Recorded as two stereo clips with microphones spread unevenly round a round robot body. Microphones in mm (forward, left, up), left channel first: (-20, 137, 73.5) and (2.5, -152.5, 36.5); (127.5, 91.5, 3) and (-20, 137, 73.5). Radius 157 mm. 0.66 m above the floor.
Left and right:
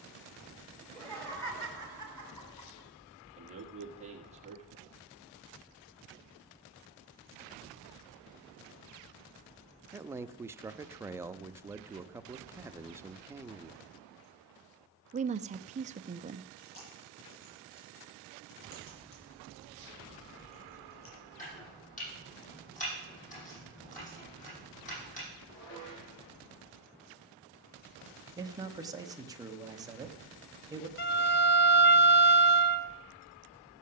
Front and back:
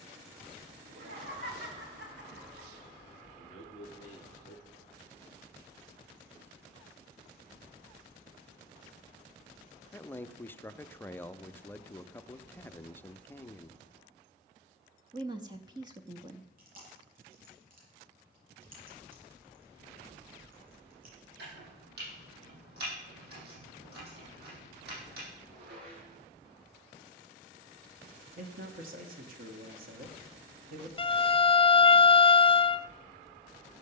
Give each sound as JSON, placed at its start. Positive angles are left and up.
{"t": 0.8, "sound": "laughter", "azimuth_deg": -175, "distance_m": 3.0}
{"t": 3.4, "sound": "a man speaking", "azimuth_deg": -135, "distance_m": 1.6}
{"t": 9.9, "sound": "a man speaking", "azimuth_deg": -20, "distance_m": 0.6}
{"t": 15.1, "sound": "a woman speaking", "azimuth_deg": -110, "distance_m": 0.5}
{"t": 16.6, "sound": "chewing", "azimuth_deg": 140, "distance_m": 8.0}
{"t": 21.4, "sound": "chopping", "azimuth_deg": 160, "distance_m": 8.0}
{"t": 25.5, "sound": "dishes clattering", "azimuth_deg": 145, "distance_m": 8.0}
{"t": 28.4, "sound": "a man speaking", "azimuth_deg": -150, "distance_m": 1.4}
{"t": 31.0, "sound": "a violin", "azimuth_deg": 40, "distance_m": 0.5}